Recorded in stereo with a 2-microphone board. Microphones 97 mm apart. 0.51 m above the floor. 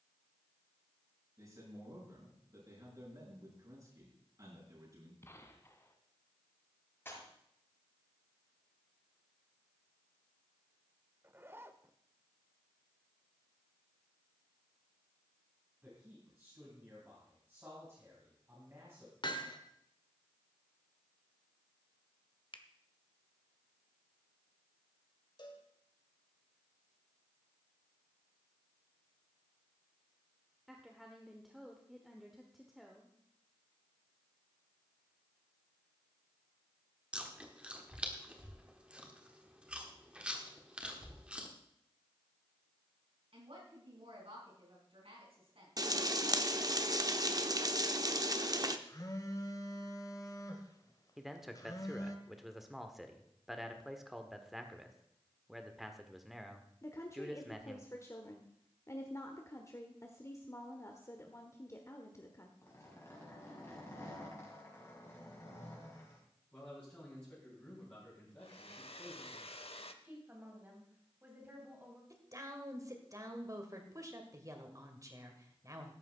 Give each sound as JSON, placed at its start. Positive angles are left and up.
{"t": 1.4, "sound": "a man speaking", "side_deg": -35, "distance_m": 6.5}
{"t": 5.2, "sound": "a gunshot", "side_deg": 25, "distance_m": 1.4}
{"t": 7.0, "sound": "a pop", "side_deg": 25, "distance_m": 7.5}
{"t": 11.2, "sound": "a zipper", "side_deg": -25, "distance_m": 0.8}
{"t": 15.8, "sound": "a man speaking", "side_deg": -25, "distance_m": 4.0}
{"t": 19.2, "sound": "hammering", "side_deg": 50, "distance_m": 1.2}
{"t": 22.5, "sound": "a finger snap", "side_deg": 55, "distance_m": 1.0}
{"t": 25.4, "sound": "a cowbell", "side_deg": 50, "distance_m": 1.9}
{"t": 30.7, "sound": "a woman speaking", "side_deg": 0, "distance_m": 1.3}
{"t": 37.1, "sound": "chewing", "side_deg": -10, "distance_m": 1.6}
{"t": 43.3, "sound": "a woman speaking", "side_deg": -70, "distance_m": 4.5}
{"t": 45.8, "sound": "frying", "side_deg": -40, "distance_m": 0.8}
{"t": 48.9, "sound": "a phone buzzing", "side_deg": 40, "distance_m": 1.4}
{"t": 51.2, "sound": "a man speaking", "side_deg": 0, "distance_m": 1.4}
{"t": 56.8, "sound": "a woman speaking", "side_deg": 30, "distance_m": 1.1}
{"t": 62.6, "sound": "a zipper", "side_deg": 30, "distance_m": 4.5}
{"t": 66.5, "sound": "a man speaking", "side_deg": 20, "distance_m": 5.0}
{"t": 68.4, "sound": "a hair dryer", "side_deg": 80, "distance_m": 0.8}
{"t": 70.0, "sound": "a woman speaking", "side_deg": -20, "distance_m": 4.0}
{"t": 72.1, "sound": "a woman speaking", "side_deg": -35, "distance_m": 2.0}